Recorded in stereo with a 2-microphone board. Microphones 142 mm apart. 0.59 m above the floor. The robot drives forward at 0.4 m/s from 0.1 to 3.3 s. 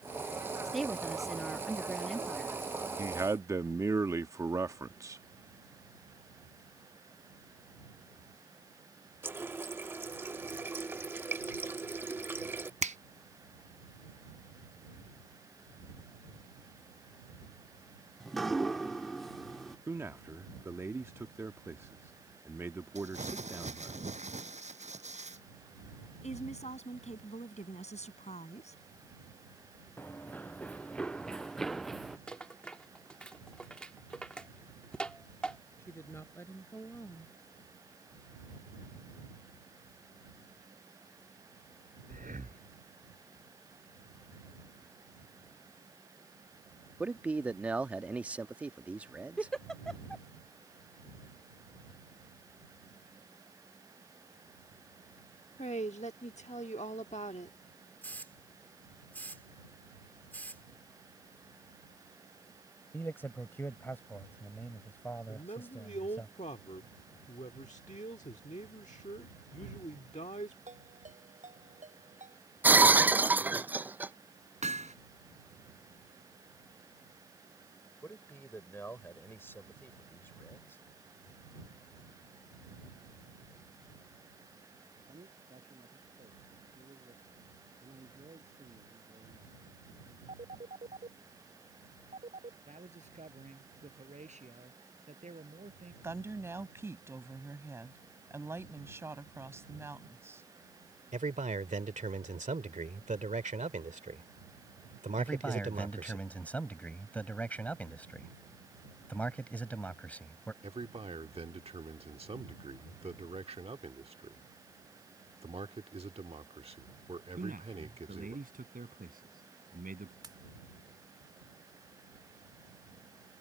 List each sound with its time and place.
0.7 s a woman speaking: centre (ahead or behind)
3.0 s a man speaking: 20° right (ahead or behind)
9.2 s a running tap: 15° right (ahead or behind)
12.8 s a finger snap: 55° right (ahead or behind)
18.2 s dripping: centre (ahead or behind)
19.9 s a man speaking: 20° right (ahead or behind)
22.9 s crumpling: 55° right (ahead or behind)
26.2 s a woman speaking: 50° left (ahead or behind)
30.0 s running footsteps: 15° left (ahead or behind); by 32.2 s centre (ahead or behind)
32.3 s a rattle: 5° left (ahead or behind)
35.8 s a woman speaking: 15° left (ahead or behind)
42.1 s breathing: 70° right (ahead or behind)
47.0 s a man speaking: 10° right (ahead or behind)
49.4 s a giggle: 5° left (ahead or behind)
55.6 s a woman speaking: 55° left (ahead or behind)
58.0 s a hiss: 10° left (ahead or behind)
62.9 s a man speaking: 15° left (ahead or behind)
65.3 s a man speaking: 55° left (ahead or behind)
70.7 s a ringtone: 60° right (ahead or behind)
72.6 s breaking glass: 10° right (ahead or behind)
74.6 s hammering: 55° right (ahead or behind)
78.0 s a man speaking: 15° left (ahead or behind)
85.0 s a man speaking: 50° right (ahead or behind)
90.3 s a phone ringing: 65° right (ahead or behind)
92.7 s a man speaking: 55° right (ahead or behind)
96.0 s a woman speaking: 20° right (ahead or behind)
101.1 s a man speaking: 60° right (ahead or behind)
105.2 s a man speaking: 10° left (ahead or behind)
110.6 s a man speaking: 45° right (ahead or behind)
117.4 s a man speaking: 80° right
120.2 s a pop: 30° right (ahead or behind)